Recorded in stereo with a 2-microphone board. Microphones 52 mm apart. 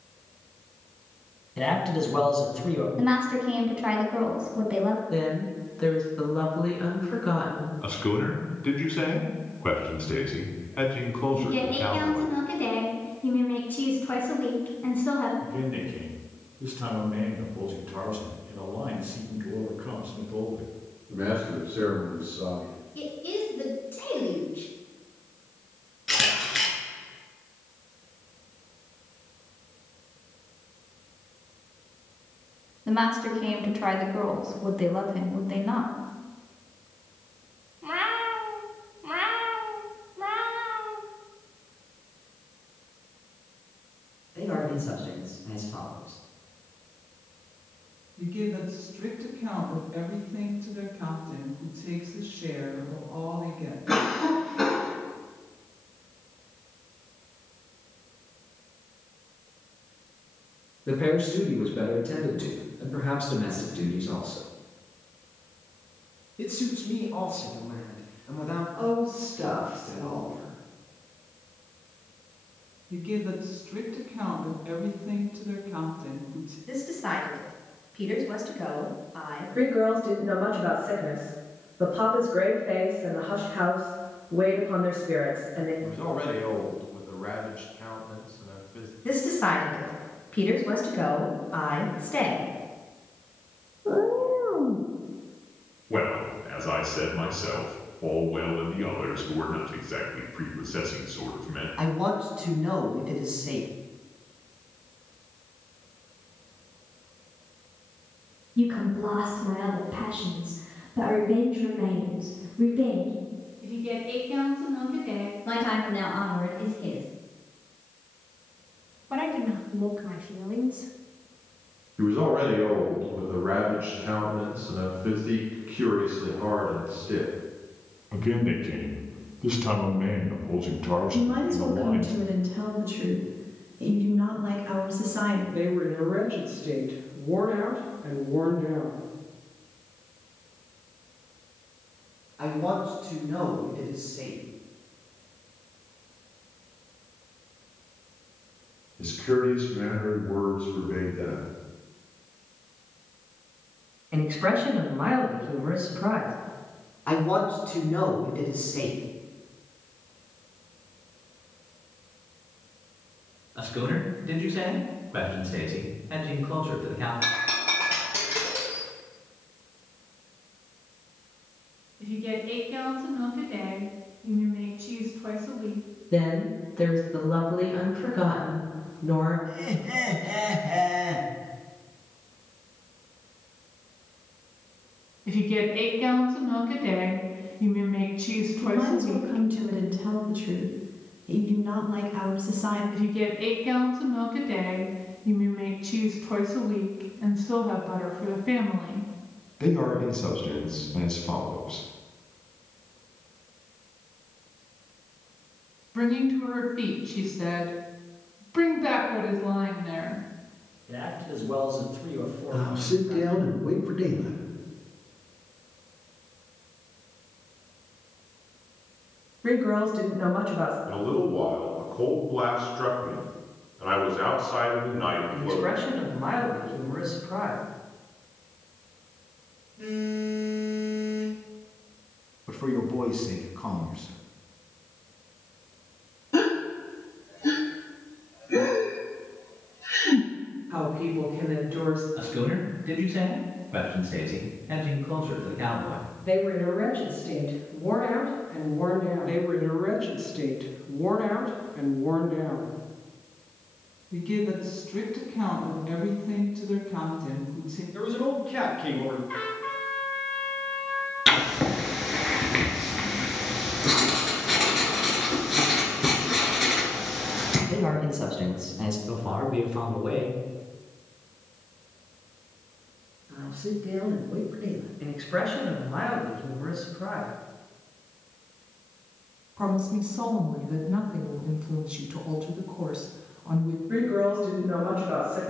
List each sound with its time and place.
1.6 s a man speaking: 10° left (ahead or behind), 1.2 m
3.0 s a woman speaking: 20° right (ahead or behind), 1.1 m
5.1 s a woman speaking: 10° left (ahead or behind), 2 m
7.8 s a man speaking: 25° left (ahead or behind), 1.2 m
11.3 s a woman speaking: 40° left (ahead or behind), 1.5 m
15.4 s a man speaking: 40° right (ahead or behind), 2.5 m
21.1 s a man speaking: 55° right (ahead or behind), 3 m
22.9 s a woman speaking: 40° left (ahead or behind), 2.5 m
26.1 s a camera shutter: centre (ahead or behind), 1.3 m
32.9 s a woman speaking: 15° right (ahead or behind), 1.1 m
37.8 s a cat meowing: 30° right (ahead or behind), 0.7 m
44.4 s a man speaking: 50° left (ahead or behind), 2.5 m
48.2 s a woman speaking: 55° right (ahead or behind), 2.5 m
53.9 s a cough: 5° left (ahead or behind), 1.4 m
60.9 s a man speaking: 30° left (ahead or behind), 2.5 m
66.4 s a man speaking: 40° left (ahead or behind), 1.3 m
68.7 s a woman speaking: 40° right (ahead or behind), 3 m
72.9 s a woman speaking: 35° right (ahead or behind), 1.6 m
76.7 s a woman speaking: 5° right (ahead or behind), 1.5 m
79.5 s a woman speaking: 50° right (ahead or behind), 2.5 m
85.8 s a man speaking: 25° left (ahead or behind), 1.3 m
89.0 s a woman speaking: 30° left (ahead or behind), 1.6 m
93.8 s a cat meowing: 30° right (ahead or behind), 0.7 m
95.9 s a man speaking: 5° left (ahead or behind), 2 m
101.8 s a man speaking: 20° right (ahead or behind), 1.3 m
108.6 s a woman speaking: 35° right (ahead or behind), 2 m
113.6 s a woman speaking: 25° right (ahead or behind), 1.4 m
115.5 s a woman speaking: 50° left (ahead or behind), 2 m
119.1 s a woman speaking: 30° right (ahead or behind), 1.1 m
122.0 s a man speaking: 45° right (ahead or behind), 1.3 m
128.1 s a man speaking: 15° right (ahead or behind), 1.2 m
131.1 s a woman speaking: 55° right (ahead or behind), 2.5 m
135.5 s a woman speaking: 55° right (ahead or behind), 2.5 m
142.4 s a man speaking: 25° right (ahead or behind), 2.5 m
149.0 s a man speaking: 25° left (ahead or behind), 3 m
154.1 s a man speaking: 35° right (ahead or behind), 1.4 m
157.1 s a man speaking: 35° left (ahead or behind), 1.5 m
163.6 s a man speaking: 45° right (ahead or behind), 2.5 m
167.2 s breaking glass: 50° right (ahead or behind), 2.5 m
172.0 s a woman speaking: 45° right (ahead or behind), 1.9 m
176.1 s a woman speaking: 15° left (ahead or behind), 2.5 m
179.4 s laughter: 20° right (ahead or behind), 1.0 m
185.3 s a woman speaking: 25° left (ahead or behind), 1.2 m
188.6 s a woman speaking: 35° right (ahead or behind), 1.2 m
192.9 s a woman speaking: 5° right (ahead or behind), 1.0 m
199.6 s a man speaking: 15° left (ahead or behind), 1.3 m
205.9 s a woman speaking: 5° left (ahead or behind), 1.4 m
210.9 s a man speaking: 55° right (ahead or behind), 2 m
212.5 s a man speaking: centre (ahead or behind), 1.7 m
219.4 s a woman speaking: 20° right (ahead or behind), 1.0 m
220.9 s a man speaking: 10° right (ahead or behind), 1.8 m
225.3 s a man speaking: 10° right (ahead or behind), 1.6 m
229.8 s a phone buzzing: 50° right (ahead or behind), 2.5 m
232.5 s a man speaking: 15° left (ahead or behind), 1.0 m
236.3 s a gasp: 75° left (ahead or behind), 0.9 m
240.7 s a woman speaking: 45° right (ahead or behind), 2.5 m
242.1 s a man speaking: 50° right (ahead or behind), 3 m
246.2 s a woman speaking: 35° left (ahead or behind), 2 m
249.2 s a woman speaking: 5° left (ahead or behind), 1.1 m
254.1 s a woman speaking: 15° left (ahead or behind), 1.6 m
257.9 s a man speaking: 5° left (ahead or behind), 2.5 m
259.3 s a trumpet: 25° left (ahead or behind), 1.4 m
261.3 s writing: 5° right (ahead or behind), 1.4 m
267.7 s a man speaking: 15° right (ahead or behind), 1.1 m
269.1 s a man speaking: 20° right (ahead or behind), 1.4 m
273.3 s a man speaking: 50° right (ahead or behind), 2.0 m
275.0 s a man speaking: 5° left (ahead or behind), 2 m
279.6 s a woman speaking: 20° right (ahead or behind), 1.3 m
283.9 s a woman speaking: 45° right (ahead or behind), 2.5 m